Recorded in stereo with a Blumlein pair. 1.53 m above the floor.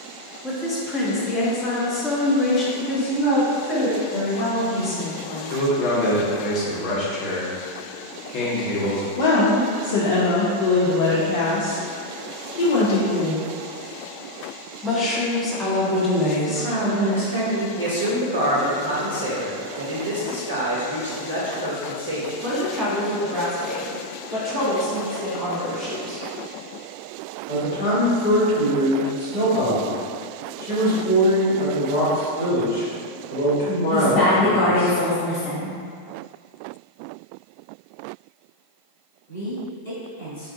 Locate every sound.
0.4 s a woman speaking: 20° left, 0.9 m
2.8 s a woman speaking: 45° left, 1.5 m
4.1 s a woman speaking: 35° left, 1.3 m
5.5 s a man speaking: 40° left, 1.0 m
9.2 s a woman speaking: 60° left, 0.6 m
13.1 s a woman speaking: 15° left, 0.9 m
16.4 s a woman speaking: 70° left, 1.7 m
17.8 s a man speaking: 65° right, 0.6 m
22.4 s a woman speaking: 25° right, 1.0 m
27.5 s a man speaking: 60° left, 1.6 m
33.9 s a woman speaking: 45° left, 1.0 m
39.3 s a woman speaking: 65° left, 2.0 m